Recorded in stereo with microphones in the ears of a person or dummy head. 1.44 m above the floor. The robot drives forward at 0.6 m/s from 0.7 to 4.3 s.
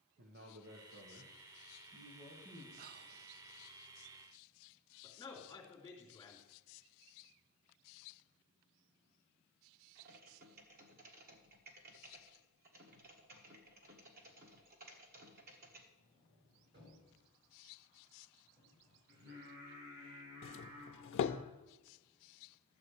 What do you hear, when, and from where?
0.2 s a man speaking: 60° right (ahead or behind), 1.2 m; by 2.7 s 30° right (ahead or behind), 2 m
2.8 s whispering: 45° right (ahead or behind), 0.6 m; by 3.3 s 55° right (ahead or behind), 0.5 m
5.0 s a man speaking: 10° left (ahead or behind), 3 m
9.9 s typing on a keyboard: 50° right (ahead or behind), 1.5 m
16.0 s a sliding door: 55° right (ahead or behind), 3.5 m
19.1 s singing: 75° right (ahead or behind), 6 m
20.4 s a doorbell: 60° left (ahead or behind), 0.6 m